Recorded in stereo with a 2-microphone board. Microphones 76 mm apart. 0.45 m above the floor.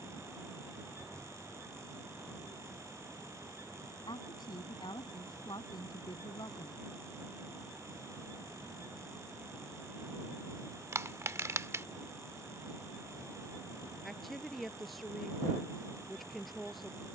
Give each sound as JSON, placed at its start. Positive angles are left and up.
{"t": 4.1, "sound": "a woman speaking", "side_deg": 75}
{"t": 10.9, "sound": "crushing", "side_deg": -40}
{"t": 14.0, "sound": "a woman speaking", "side_deg": 0}